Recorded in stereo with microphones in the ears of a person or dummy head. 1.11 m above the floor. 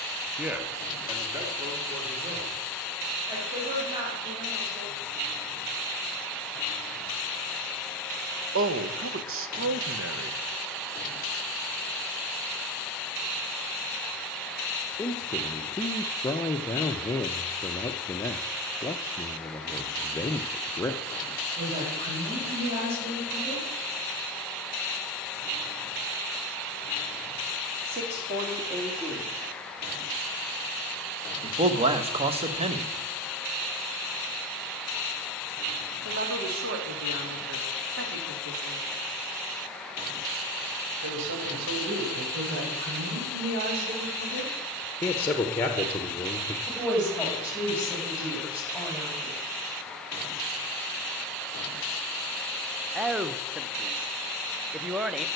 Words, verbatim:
Yes, and the best vote was a no. Like it was not given a choice. Oh, how extraordinary! Instantly, Phoebe flies downhill, so like Jeanette, questioning whether her vengeful grip. Was I cruel in the eyes of other people? six forty A D. The full glass costs a penny. The lever was short with the onlookers. Second position. There was something so beautiful. Was I cruel in the eyes of other people? He had several cabinets in his room. The boys helped two simple dears, all around it. Oh, simple dears. If you are an eighth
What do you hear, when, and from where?
0.4 s a man speaking: 5° right (ahead or behind), 0.9 m; by 2.6 s 30° right (ahead or behind), 4 m
3.3 s a woman speaking: 25° right (ahead or behind), 4.5 m
8.6 s a man speaking: 65° right (ahead or behind), 1.1 m
15.0 s a man speaking: 15° left (ahead or behind), 0.6 m
21.6 s a woman speaking: 35° right (ahead or behind), 5.5 m
27.9 s a woman speaking: 25° right (ahead or behind), 2.5 m
31.4 s a man speaking: 25° right (ahead or behind), 1.0 m
36.0 s a woman speaking: 65° right (ahead or behind), 2.5 m
41.0 s a man speaking: 70° right (ahead or behind), 4.5 m
42.3 s a woman speaking: 60° right (ahead or behind), 4.5 m
45.0 s a man speaking: 10° left (ahead or behind), 1.1 m
46.6 s a woman speaking: 10° right (ahead or behind), 7 m
52.9 s a man speaking: centre (ahead or behind), 0.6 m